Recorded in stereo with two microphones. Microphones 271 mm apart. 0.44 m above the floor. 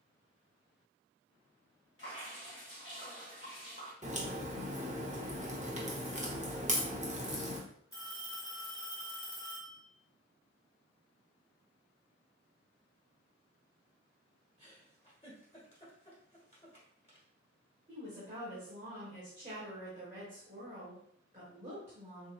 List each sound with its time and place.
2.0 s dripping: 45° left (ahead or behind), 2.5 m
4.0 s a crack: 25° right (ahead or behind), 1.0 m
7.9 s a phone ringing: 35° right (ahead or behind), 2.5 m
14.6 s a giggle: 25° left (ahead or behind), 2 m
17.9 s a woman speaking: 30° right (ahead or behind), 1.9 m